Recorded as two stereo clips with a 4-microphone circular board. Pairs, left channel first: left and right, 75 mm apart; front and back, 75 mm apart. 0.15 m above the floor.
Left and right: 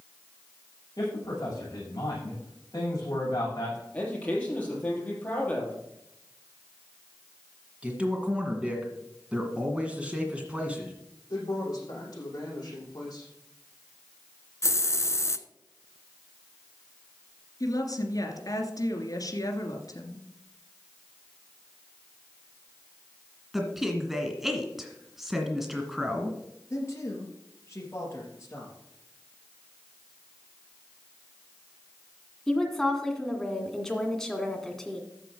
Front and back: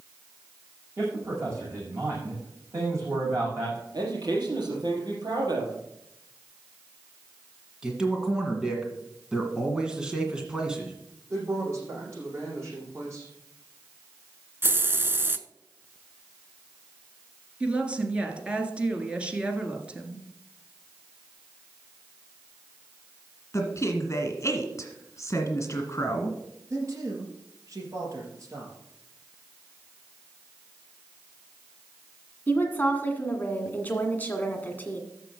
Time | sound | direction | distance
1.0 | a man speaking | 130° left | 7.5 m
3.9 | a man speaking | 160° left | 4 m
7.8 | a man speaking | 125° right | 1.7 m
11.3 | a woman speaking | 125° left | 7 m
14.6 | a hiss | 125° left | 0.6 m
17.6 | a woman speaking | 110° left | 1.9 m
23.5 | a woman speaking | 5° right | 1.9 m
26.7 | a man speaking | 140° left | 3.5 m
32.5 | a woman speaking | 15° left | 1.6 m